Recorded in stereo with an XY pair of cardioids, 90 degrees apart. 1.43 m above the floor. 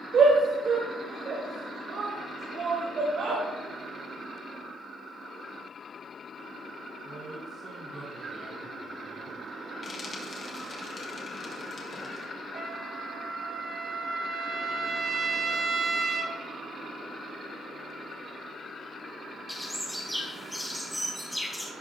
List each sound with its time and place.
0.1 s a shout: 70° right, 3.5 m; by 3.4 s 55° right, 7.5 m
7.0 s a man speaking: 40° right, 4.5 m
9.8 s frying: 45° left, 2 m
12.5 s a trumpet: 65° right, 1.0 m
19.5 s a bird: straight ahead, 1.4 m